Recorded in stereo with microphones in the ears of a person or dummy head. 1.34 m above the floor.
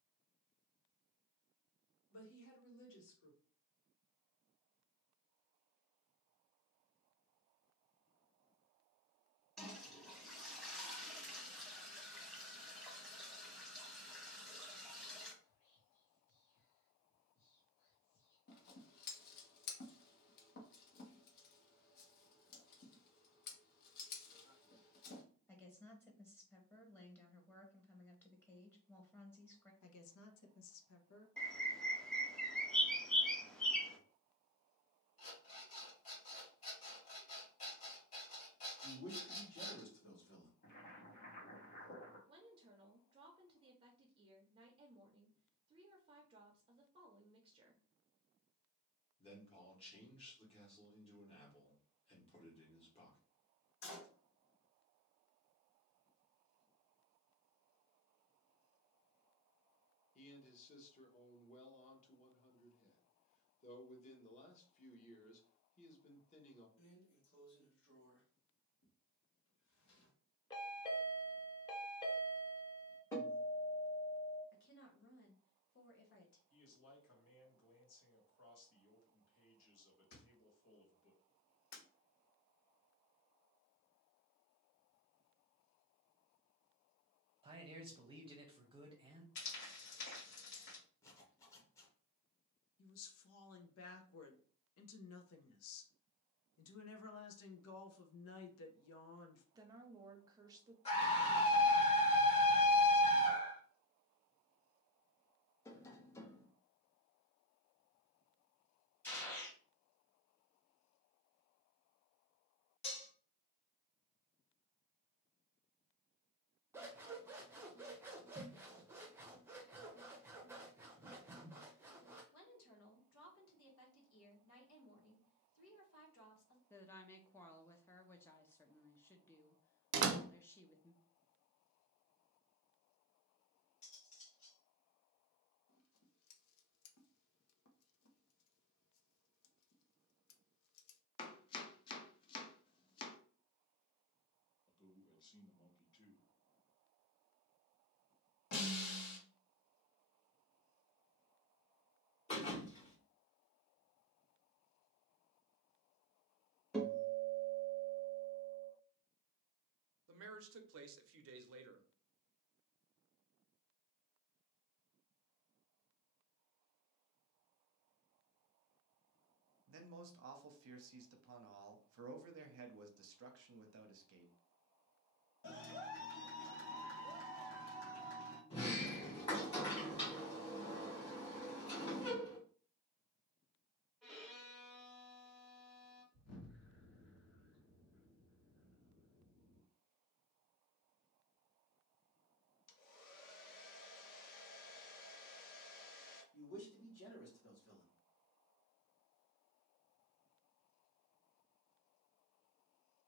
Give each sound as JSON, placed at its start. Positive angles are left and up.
{"t": 2.1, "sound": "a woman speaking", "side_deg": 65, "distance_m": 1.8}
{"t": 9.6, "sound": "a toilet flushing", "side_deg": 5, "distance_m": 0.9}
{"t": 15.4, "sound": "whispering", "side_deg": 75, "distance_m": 0.9}
{"t": 18.5, "sound": "scissors", "side_deg": 50, "distance_m": 0.9}
{"t": 25.5, "sound": "a woman speaking", "side_deg": 20, "distance_m": 1.0}
{"t": 29.8, "sound": "a woman speaking", "side_deg": 85, "distance_m": 0.9}
{"t": 31.4, "sound": "a bird", "side_deg": 10, "distance_m": 0.6}
{"t": 35.2, "sound": "an alarm clock", "side_deg": 35, "distance_m": 1.6}
{"t": 38.8, "sound": "a man speaking", "side_deg": 60, "distance_m": 1.7}
{"t": 40.6, "sound": "boiling", "side_deg": 40, "distance_m": 1.0}
{"t": 42.3, "sound": "a woman speaking", "side_deg": -20, "distance_m": 0.6}
{"t": 49.2, "sound": "a man speaking", "side_deg": 25, "distance_m": 1.4}
{"t": 53.8, "sound": "a door slam", "side_deg": 60, "distance_m": 2.0}
{"t": 60.1, "sound": "a man speaking", "side_deg": 40, "distance_m": 1.0}
{"t": 66.8, "sound": "a drawer", "side_deg": 70, "distance_m": 1.5}
{"t": 70.5, "sound": "a chime", "side_deg": 30, "distance_m": 0.9}
{"t": 73.1, "sound": "a guitar", "side_deg": 10, "distance_m": 1.2}
{"t": 74.5, "sound": "a woman speaking", "side_deg": 55, "distance_m": 1.1}
{"t": 76.5, "sound": "a man speaking", "side_deg": 80, "distance_m": 1.7}
{"t": 80.1, "sound": "a thud", "side_deg": 50, "distance_m": 1.9}
{"t": 81.7, "sound": "breaking glass", "side_deg": 55, "distance_m": 1.9}
{"t": 87.4, "sound": "a man speaking", "side_deg": -25, "distance_m": 0.8}
{"t": 89.3, "sound": "frying", "side_deg": 55, "distance_m": 1.7}
{"t": 91.0, "sound": "a zipper", "side_deg": 20, "distance_m": 0.9}
{"t": 92.8, "sound": "a woman speaking", "side_deg": 80, "distance_m": 0.7}
{"t": 99.5, "sound": "a woman speaking", "side_deg": -15, "distance_m": 0.5}
{"t": 100.8, "sound": "a scream", "side_deg": 30, "distance_m": 0.9}
{"t": 105.7, "sound": "tapping", "side_deg": 20, "distance_m": 0.6}
{"t": 109.0, "sound": "a gunshot", "side_deg": 5, "distance_m": 1.3}
{"t": 112.8, "sound": "dishes clattering", "side_deg": 30, "distance_m": 0.6}
{"t": 116.7, "sound": "scissors", "side_deg": -15, "distance_m": 0.7}
{"t": 122.3, "sound": "a woman speaking", "side_deg": 75, "distance_m": 1.5}
{"t": 126.7, "sound": "a woman speaking", "side_deg": 20, "distance_m": 0.5}
{"t": 129.9, "sound": "a door slam", "side_deg": -70, "distance_m": 0.7}
{"t": 133.8, "sound": "cutlery clinking", "side_deg": 30, "distance_m": 1.5}
{"t": 135.7, "sound": "scissors", "side_deg": 85, "distance_m": 0.7}
{"t": 141.2, "sound": "chopping", "side_deg": 35, "distance_m": 0.6}
{"t": 144.7, "sound": "a man speaking", "side_deg": 30, "distance_m": 1.1}
{"t": 148.5, "sound": "a snare drum", "side_deg": 75, "distance_m": 1.9}
{"t": 152.3, "sound": "a thud", "side_deg": 30, "distance_m": 1.5}
{"t": 156.7, "sound": "a guitar", "side_deg": 0, "distance_m": 0.9}
{"t": 160.1, "sound": "a man speaking", "side_deg": -65, "distance_m": 0.7}
{"t": 169.7, "sound": "a man speaking", "side_deg": -75, "distance_m": 0.7}
{"t": 175.4, "sound": "a clap", "side_deg": 55, "distance_m": 1.2}
{"t": 178.5, "sound": "a sliding door", "side_deg": 25, "distance_m": 1.7}
{"t": 184.0, "sound": "a violin", "side_deg": 0, "distance_m": 1.1}
{"t": 186.1, "sound": "an explosion", "side_deg": 65, "distance_m": 2.0}
{"t": 192.7, "sound": "a hair dryer", "side_deg": 55, "distance_m": 0.9}
{"t": 196.3, "sound": "a man speaking", "side_deg": 60, "distance_m": 1.6}